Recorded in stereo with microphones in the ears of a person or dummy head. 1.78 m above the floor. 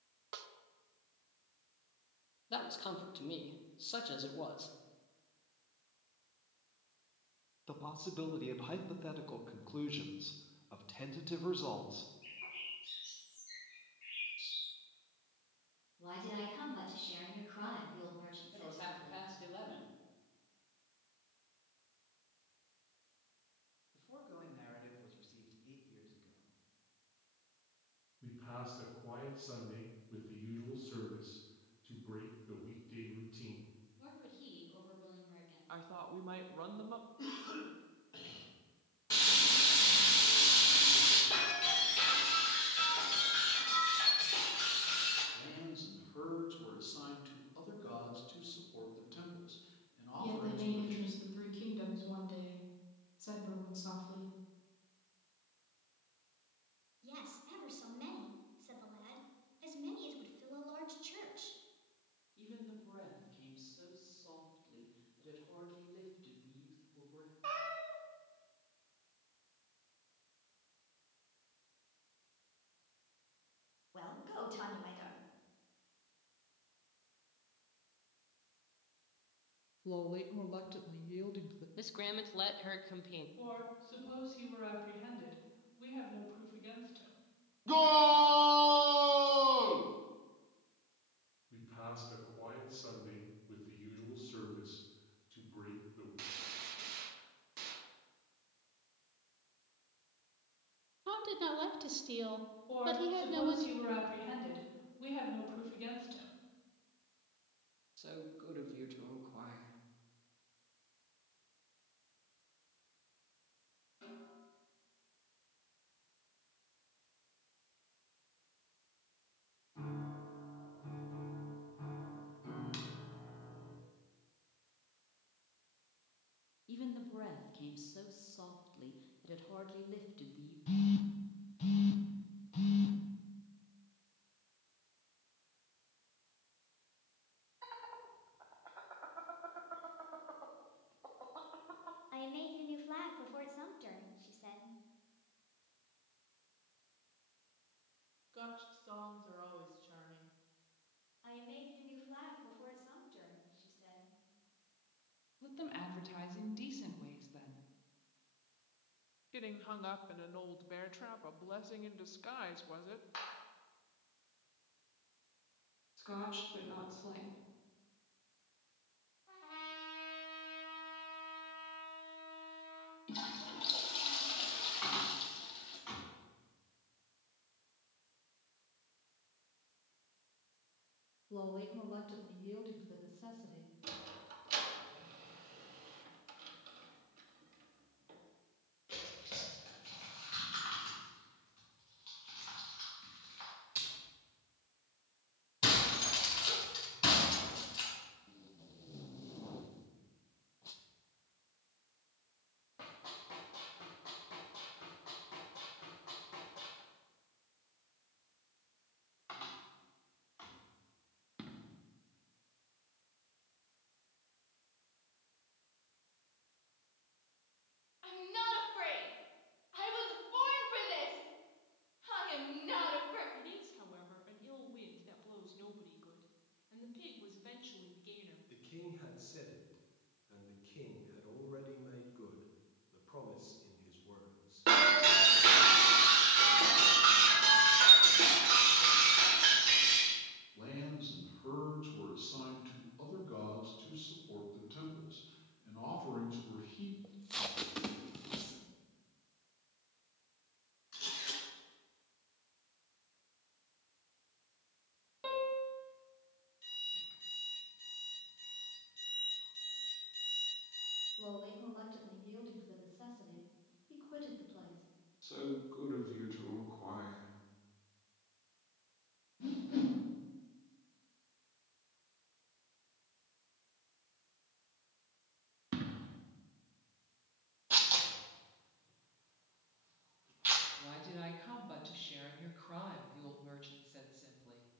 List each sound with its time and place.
0.3 s a snare drum: 60° right (ahead or behind), 0.6 m
2.5 s a man speaking: 30° left (ahead or behind), 1.1 m
7.7 s a man speaking: 10° left (ahead or behind), 1.0 m
12.2 s a bird: 60° left (ahead or behind), 2.5 m
16.0 s a woman speaking: 75° left (ahead or behind), 3 m
18.5 s a man speaking: 40° left (ahead or behind), 2.5 m
23.9 s a man speaking: 65° left (ahead or behind), 2.5 m
28.2 s a man speaking: 10° left (ahead or behind), 2.5 m
34.0 s a woman speaking: 40° left (ahead or behind), 2.5 m
35.7 s a woman speaking: 80° right, 0.6 m
37.2 s a cough: 20° left (ahead or behind), 2 m
39.1 s frying: 20° left (ahead or behind), 1.3 m
41.3 s breaking glass: 35° left (ahead or behind), 3 m
45.3 s a man speaking: 70° left (ahead or behind), 2.5 m
50.2 s a woman speaking: 85° left, 2.5 m
57.0 s a woman speaking: 50° right (ahead or behind), 2 m
62.4 s a woman speaking: 70° left (ahead or behind), 3.5 m
67.4 s a cat meowing: 35° right (ahead or behind), 2 m
73.9 s a woman speaking: 70° left (ahead or behind), 2 m
79.8 s a woman speaking: 50° left (ahead or behind), 0.6 m
81.8 s a man speaking: 50° left (ahead or behind), 0.7 m
83.4 s a woman speaking: 60° left (ahead or behind), 4.5 m
87.7 s a shout: 10° right (ahead or behind), 0.9 m
91.5 s a man speaking: 80° left, 3.5 m
96.2 s a gunshot: 50° right (ahead or behind), 0.7 m
101.1 s a woman speaking: 30° right (ahead or behind), 0.7 m
102.7 s a woman speaking: 35° left (ahead or behind), 4 m
108.0 s a man speaking: 45° right (ahead or behind), 0.7 m
114.0 s a snare drum: 40° left (ahead or behind), 4 m
119.8 s a piano: 25° left (ahead or behind), 3.5 m
122.7 s a ringtone: 60° left (ahead or behind), 1.8 m
126.7 s a woman speaking: 75° left (ahead or behind), 0.8 m
130.7 s a phone buzzing: 35° left (ahead or behind), 0.7 m
137.6 s laughter: 10° right (ahead or behind), 1.0 m
142.1 s a woman speaking: 55° left (ahead or behind), 1.1 m
148.3 s a woman speaking: 30° right (ahead or behind), 1.3 m
151.2 s a woman speaking: 80° left, 4 m
155.4 s a woman speaking: 55° left (ahead or behind), 1.3 m
159.3 s a woman speaking: 60° left (ahead or behind), 0.5 m
163.1 s a clap: 65° left (ahead or behind), 2 m
166.0 s a woman speaking: 85° left, 2.5 m
169.3 s a trumpet: 25° left (ahead or behind), 1.3 m
173.1 s a toilet flushing: 30° left (ahead or behind), 1.2 m
174.8 s a cupboard door: 15° left (ahead or behind), 3 m
181.3 s a woman speaking: 40° left (ahead or behind), 1.7 m
183.8 s a sliding door: 45° right (ahead or behind), 1.2 m
188.9 s tearing paper: 45° left (ahead or behind), 2.5 m
193.8 s a splash: 10° right (ahead or behind), 1.3 m
195.6 s breaking glass: 30° left (ahead or behind), 4 m
198.3 s tape being pulled: 15° left (ahead or behind), 0.6 m
202.8 s running footsteps: 45° left (ahead or behind), 3.5 m; by 206.8 s 65° left (ahead or behind), 5 m
209.3 s a cupboard door: 15° left (ahead or behind), 1.6 m
211.4 s an explosion: centre (ahead or behind), 0.6 m
218.0 s a shout: 45° left (ahead or behind), 2 m
223.3 s a woman speaking: 60° left (ahead or behind), 1.3 m
228.5 s a man speaking: 60° left (ahead or behind), 1.9 m
234.7 s breaking glass: 50° right (ahead or behind), 1.3 m
240.5 s a man speaking: 55° left (ahead or behind), 3 m
247.0 s tape being pulled: 5° left (ahead or behind), 0.7 m
250.9 s a camera shutter: 50° left (ahead or behind), 3.5 m
255.2 s a piano: 10° right (ahead or behind), 1.8 m
256.6 s an alarm clock: 65° left (ahead or behind), 3 m
261.2 s a woman speaking: 35° left (ahead or behind), 4 m
265.2 s a man speaking: 20° left (ahead or behind), 2 m
269.4 s a whoosh: 50° left (ahead or behind), 1.7 m
275.7 s an explosion: 50° right (ahead or behind), 0.6 m
277.7 s tearing paper: 10° right (ahead or behind), 1.0 m
280.8 s a woman speaking: 5° left (ahead or behind), 2.5 m